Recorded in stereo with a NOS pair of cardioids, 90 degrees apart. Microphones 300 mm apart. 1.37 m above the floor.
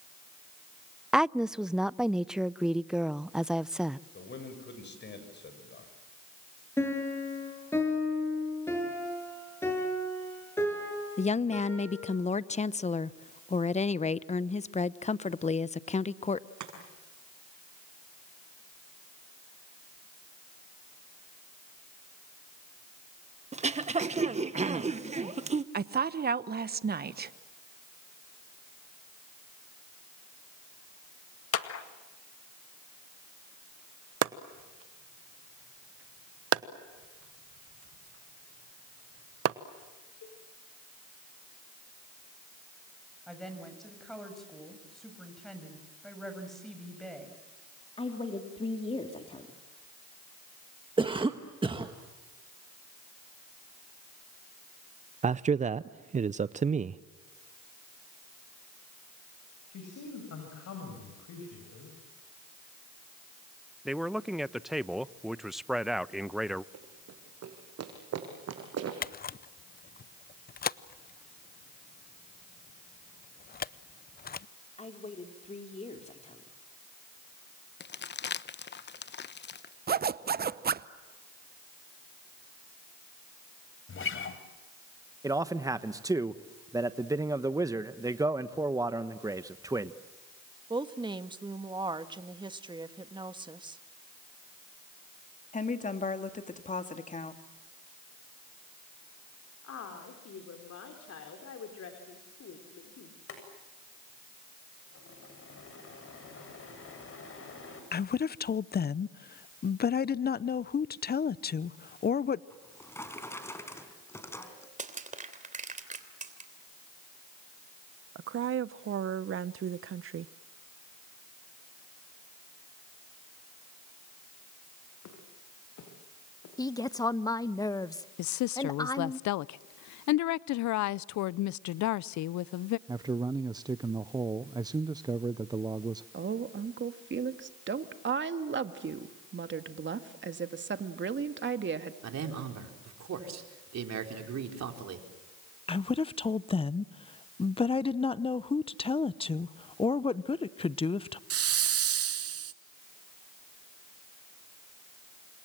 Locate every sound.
1.1 s a woman speaking: straight ahead, 0.5 m
4.1 s a man speaking: 35° left, 7.5 m
6.8 s a piano: 10° left, 7.5 m
11.2 s a woman speaking: 20° left, 0.9 m
16.6 s chopping: 70° right, 7 m
23.5 s throat clearing: 25° right, 1.3 m
25.7 s a woman speaking: 30° right, 1.2 m
31.5 s a clap: 50° left, 2.0 m
34.2 s chopping: 55° right, 1.3 m
40.2 s a cowbell: 65° left, 4.5 m
43.3 s a woman speaking: straight ahead, 7 m
48.0 s a woman speaking: 20° left, 3 m
51.0 s a cough: 15° right, 1.4 m
55.2 s a man speaking: 25° right, 0.5 m
59.7 s a man speaking: 60° left, 7.5 m
63.9 s a man speaking: straight ahead, 0.7 m
66.7 s running footsteps: 60° right, 4.5 m
69.0 s a camera shutter: 30° left, 0.6 m
74.8 s a woman speaking: 20° left, 4.5 m
77.8 s crumpling: 35° left, 0.8 m
79.9 s a zipper: 30° right, 0.8 m
83.9 s a guitar: 45° left, 3 m
85.2 s a man speaking: 10° right, 1.1 m
90.7 s a woman speaking: 15° right, 1.7 m
95.5 s a woman speaking: 25° left, 2.5 m
99.6 s a woman speaking: 55° left, 4 m
103.3 s boiling: 45° left, 8 m
107.9 s a woman speaking: 35° left, 0.7 m
112.5 s a drawer: 10° left, 4 m
114.8 s crushing: 25° right, 3 m
118.2 s a woman speaking: 45° right, 0.7 m
125.0 s footsteps: 70° left, 8.5 m
126.6 s a woman speaking: 10° left, 1.0 m
128.2 s a woman speaking: 70° left, 0.6 m
132.9 s a man speaking: 15° right, 0.5 m
136.1 s a woman speaking: 40° right, 1.8 m
142.0 s a man speaking: 60° right, 4.5 m
145.7 s a woman speaking: 20° left, 0.7 m
151.3 s a hiss: 50° right, 1.0 m